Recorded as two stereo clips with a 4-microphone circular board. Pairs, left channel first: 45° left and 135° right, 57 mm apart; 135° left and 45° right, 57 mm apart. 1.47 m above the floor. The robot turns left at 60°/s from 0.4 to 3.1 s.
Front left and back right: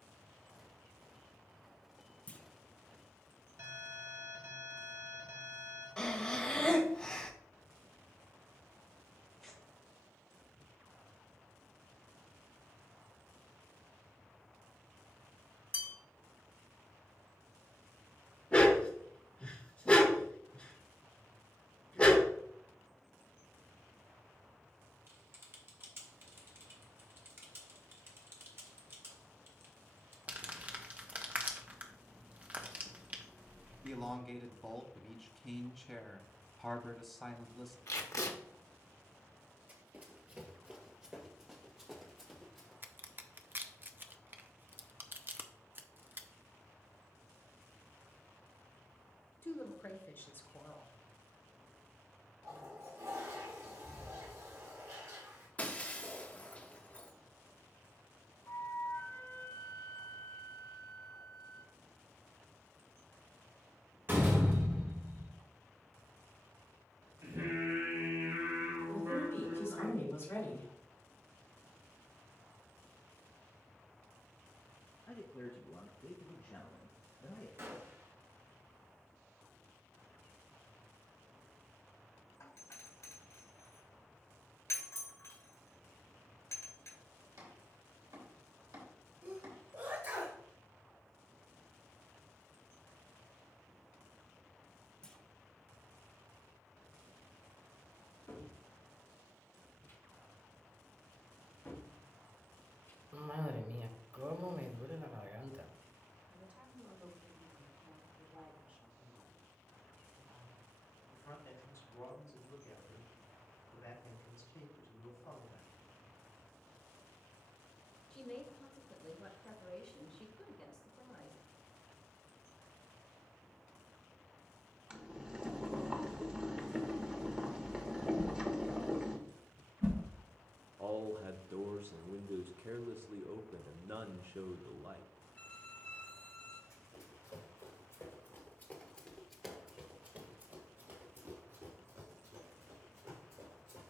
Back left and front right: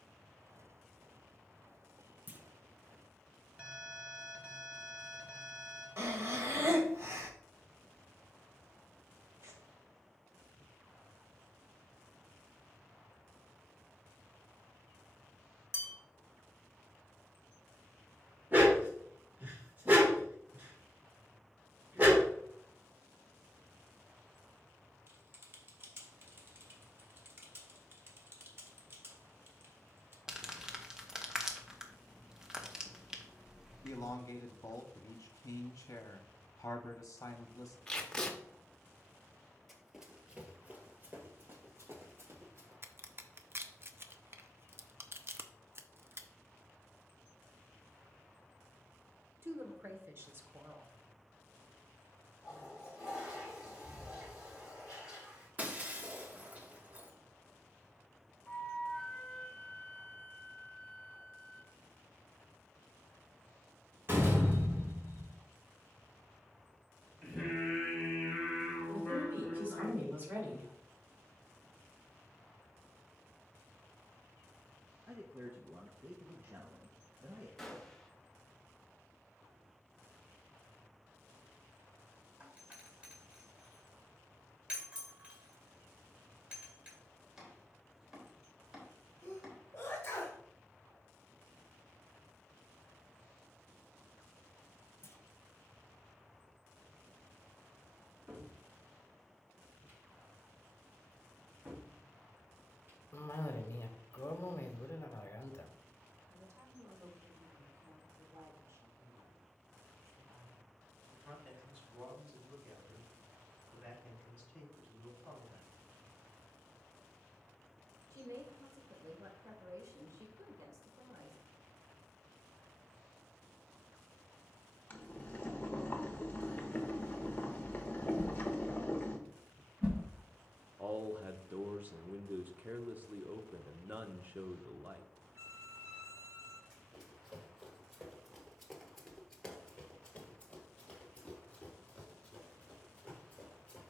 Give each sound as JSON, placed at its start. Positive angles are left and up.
{"t": 2.3, "sound": "a clunk", "azimuth_deg": -5, "distance_m": 0.6}
{"t": 3.6, "sound": "an alarm", "azimuth_deg": -105, "distance_m": 2.0}
{"t": 6.0, "sound": "breathing", "azimuth_deg": -30, "distance_m": 1.0}
{"t": 9.4, "sound": "tearing paper", "azimuth_deg": -40, "distance_m": 1.7}
{"t": 15.7, "sound": "a bell", "azimuth_deg": 170, "distance_m": 0.8}
{"t": 18.5, "sound": "a dog barking", "azimuth_deg": -10, "distance_m": 1.3}
{"t": 25.1, "sound": "typing on a keyboard", "azimuth_deg": -90, "distance_m": 1.3}
{"t": 30.3, "sound": "crumpling", "azimuth_deg": -115, "distance_m": 0.9}
{"t": 33.8, "sound": "a man speaking", "azimuth_deg": 135, "distance_m": 0.8}
{"t": 37.9, "sound": "tape being pulled", "azimuth_deg": 60, "distance_m": 1.0}
{"t": 39.7, "sound": "running footsteps", "azimuth_deg": -135, "distance_m": 1.7}
{"t": 42.8, "sound": "a crack", "azimuth_deg": -85, "distance_m": 0.6}
{"t": 49.4, "sound": "a woman speaking", "azimuth_deg": -5, "distance_m": 1.2}
{"t": 52.4, "sound": "a toilet flushing", "azimuth_deg": -120, "distance_m": 3.0}
{"t": 55.6, "sound": "breaking glass", "azimuth_deg": -5, "distance_m": 1.2}
{"t": 58.5, "sound": "a flute", "azimuth_deg": 70, "distance_m": 1.3}
{"t": 64.1, "sound": "a door slam", "azimuth_deg": -90, "distance_m": 3.0}
{"t": 67.2, "sound": "singing", "azimuth_deg": -135, "distance_m": 4.0}
{"t": 68.9, "sound": "a woman speaking", "azimuth_deg": 0, "distance_m": 3.0}
{"t": 75.1, "sound": "a man speaking", "azimuth_deg": -5, "distance_m": 0.8}
{"t": 77.6, "sound": "a gunshot", "azimuth_deg": -145, "distance_m": 0.9}
{"t": 82.4, "sound": "a doorbell", "azimuth_deg": 25, "distance_m": 1.9}
{"t": 87.4, "sound": "chopping", "azimuth_deg": -125, "distance_m": 2.5}
{"t": 89.2, "sound": "a sneeze", "azimuth_deg": -165, "distance_m": 1.7}
{"t": 95.0, "sound": "a clunk", "azimuth_deg": 120, "distance_m": 0.8}
{"t": 98.3, "sound": "a cupboard door", "azimuth_deg": 0, "distance_m": 3.5}
{"t": 103.1, "sound": "a cough", "azimuth_deg": 170, "distance_m": 1.0}
{"t": 106.3, "sound": "a woman speaking", "azimuth_deg": -70, "distance_m": 1.8}
{"t": 111.1, "sound": "a man speaking", "azimuth_deg": 20, "distance_m": 3.5}
{"t": 118.1, "sound": "a woman speaking", "azimuth_deg": -30, "distance_m": 1.7}
{"t": 124.9, "sound": "boiling", "azimuth_deg": 165, "distance_m": 1.1}
{"t": 128.2, "sound": "a whoosh", "azimuth_deg": -100, "distance_m": 2.0}
{"t": 130.8, "sound": "a man speaking", "azimuth_deg": -95, "distance_m": 0.6}
{"t": 135.3, "sound": "a violin", "azimuth_deg": -15, "distance_m": 1.2}
{"t": 136.7, "sound": "running footsteps", "azimuth_deg": 30, "distance_m": 3.5}